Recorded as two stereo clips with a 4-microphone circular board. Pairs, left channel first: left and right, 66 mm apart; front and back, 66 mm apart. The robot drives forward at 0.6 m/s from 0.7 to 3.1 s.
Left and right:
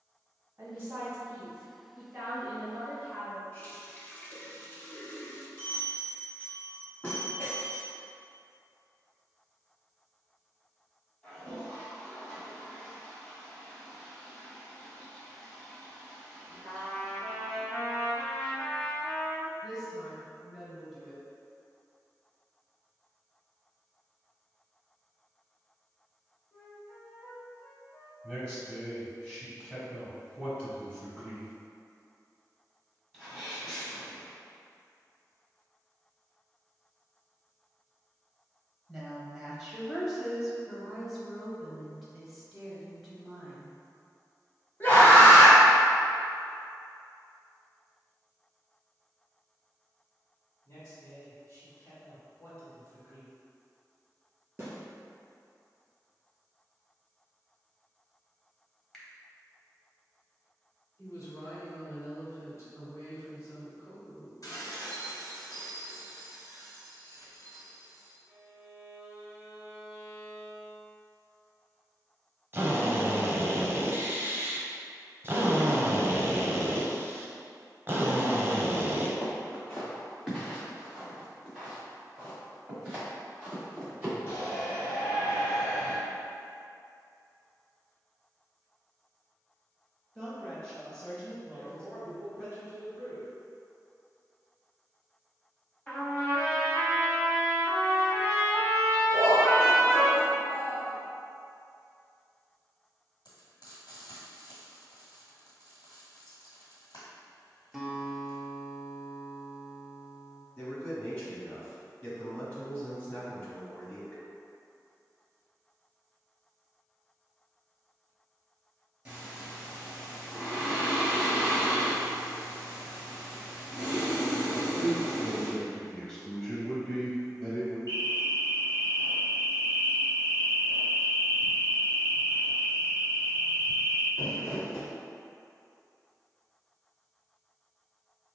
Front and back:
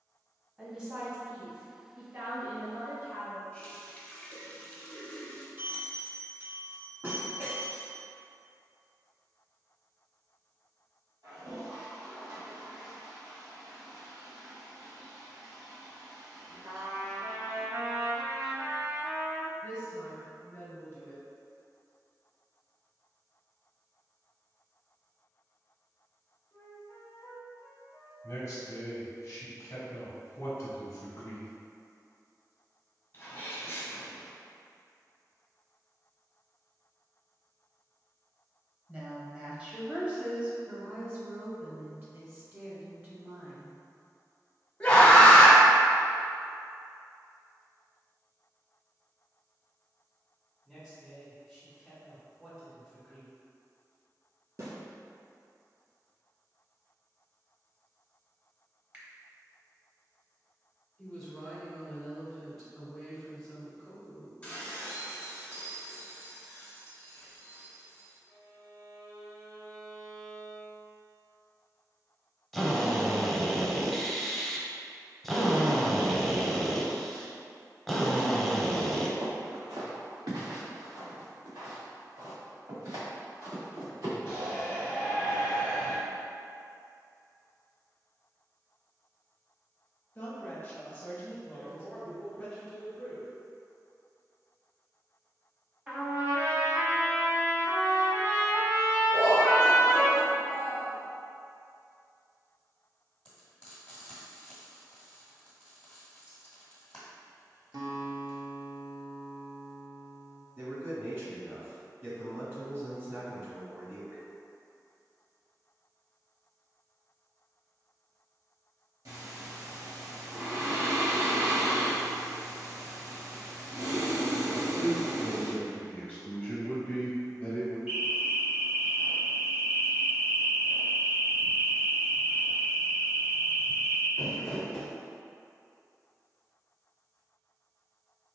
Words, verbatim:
And besides these, he found in another cavern This time, men will do it. Next day, she kept know what to do for Glee. Now match your verses. Her eyes were open and they stared into mine. Next day, she kept know what to do for Glee. He was riding on an elephant away from some kobold. Don Bradshaw, Sergeant at Large. Therefore, the full pensions are approved. They were good-natured enough, yet the mud turtles and snapping turtle were the... The physical effect of the exclusion would be that it would...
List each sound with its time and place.
0.6 s a woman speaking: 105° right, 1.8 m; by 3.4 s 150° right, 2.5 m
3.5 s a running tap: 55° left, 0.7 m
5.6 s a bell: 140° left, 1.4 m
11.2 s a toilet flushing: 165° left, 1.9 m
16.6 s a trumpet: 160° left, 0.7 m
19.6 s a woman speaking: straight ahead, 1.5 m
26.5 s a flute: 20° left, 0.9 m
28.2 s a man speaking: 15° left, 1.2 m
33.1 s a sneeze: 15° left, 1.4 m
38.9 s a woman speaking: 155° right, 0.9 m
40.7 s a woman speaking: 175° right, 1.1 m
44.8 s a scream: 60° left, 1.1 m
50.6 s a man speaking: 75° left, 1.5 m
54.6 s a snare drum: 150° right, 1.8 m
58.9 s a finger snap: 170° left, 0.9 m
61.0 s a woman speaking: 85° left, 1.6 m
64.4 s dishes clattering: 70° left, 1.5 m
68.3 s a violin: 165° right, 0.7 m
72.5 s a drill: 90° right, 0.5 m
79.2 s footsteps: 150° left, 1.1 m; by 84.2 s 160° right, 3.5 m
84.3 s a shout: 45° left, 1.7 m
90.2 s a woman speaking: 25° left, 1.1 m
91.5 s a man speaking: 80° left, 1.8 m
95.9 s a trumpet: 140° left, 1.8 m
99.1 s laughter: 165° left, 1.4 m
103.2 s frying: 75° left, 1.6 m
107.7 s a guitar: 175° right, 0.8 m
110.6 s a man speaking: 150° left, 1.4 m
114.1 s tapping: 155° left, 0.8 m
119.0 s breathing: 160° right, 1.7 m
124.5 s a man speaking: 25° left, 0.9 m
127.9 s an alarm: 110° left, 1.4 m
134.2 s crumpling: 75° left, 1.3 m